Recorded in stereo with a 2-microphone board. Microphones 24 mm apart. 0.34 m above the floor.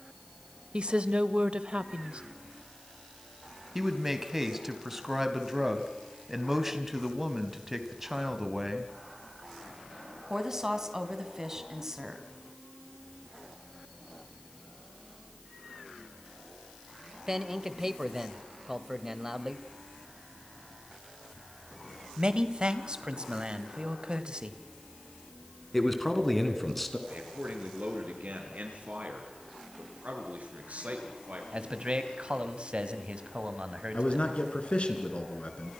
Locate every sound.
0.7 s a woman speaking: 45° right (ahead or behind), 1.3 m
3.8 s a man speaking: 15° right (ahead or behind), 3 m
10.3 s a woman speaking: 20° right (ahead or behind), 3 m
17.3 s a man speaking: 15° right (ahead or behind), 1.7 m
22.2 s a man speaking: 40° right (ahead or behind), 1.9 m
25.7 s a man speaking: 5° left (ahead or behind), 3.5 m
27.1 s a man speaking: 80° right, 6 m
31.5 s a man speaking: 45° right (ahead or behind), 2 m
33.9 s a man speaking: 55° left (ahead or behind), 4 m